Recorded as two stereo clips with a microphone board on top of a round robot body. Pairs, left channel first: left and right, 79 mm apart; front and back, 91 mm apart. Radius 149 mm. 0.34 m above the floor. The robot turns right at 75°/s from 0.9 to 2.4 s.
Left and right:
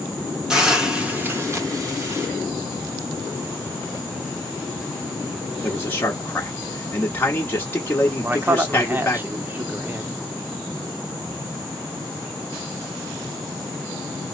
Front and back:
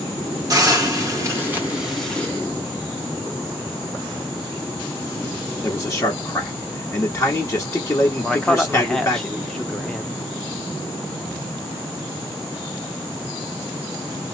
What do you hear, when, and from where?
0.5 s a hiss: 170° right, 1.6 m; by 2.3 s 65° right, 1.6 m
5.6 s a man speaking: 40° left, 1.5 m
8.2 s a man speaking: 75° right, 1.0 m